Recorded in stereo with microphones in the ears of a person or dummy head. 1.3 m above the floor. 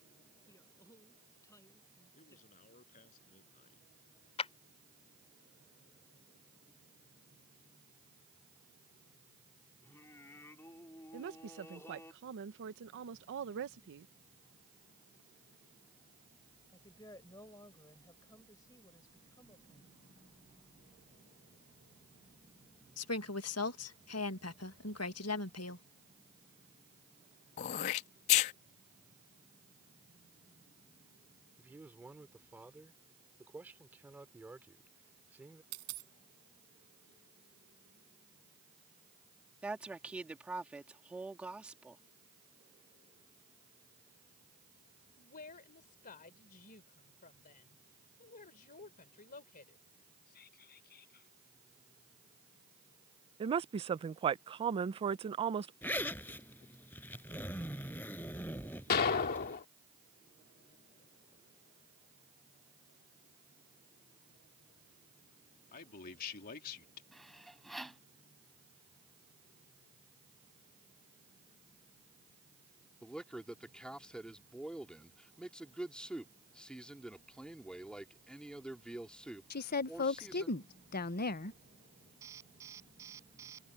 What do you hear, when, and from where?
0.5 s a man speaking: 15° left (ahead or behind)
2.1 s a man speaking: 40° left (ahead or behind)
4.4 s a clap: 30° left (ahead or behind)
9.8 s singing: 10° left (ahead or behind)
11.1 s a woman speaking: 65° right (ahead or behind)
16.7 s a woman speaking: 20° left (ahead or behind)
23.0 s a woman speaking: 80° left
27.6 s throat clearing: 35° left (ahead or behind)
31.6 s a man speaking: 15° right (ahead or behind)
35.7 s a dropped coin: 75° right (ahead or behind)
39.6 s a woman speaking: 10° right (ahead or behind)
45.2 s a woman speaking: 45° left (ahead or behind)
50.3 s whispering: 50° left (ahead or behind)
53.4 s a woman speaking: 25° right (ahead or behind)
55.8 s a zipper: 5° left (ahead or behind)
58.9 s an explosion: 50° left (ahead or behind)
65.7 s a man speaking: 50° left (ahead or behind)
67.1 s sawing: 5° right (ahead or behind)
73.0 s a man speaking: centre (ahead or behind)
79.5 s a woman speaking: 50° left (ahead or behind)
82.2 s an alarm: 20° right (ahead or behind)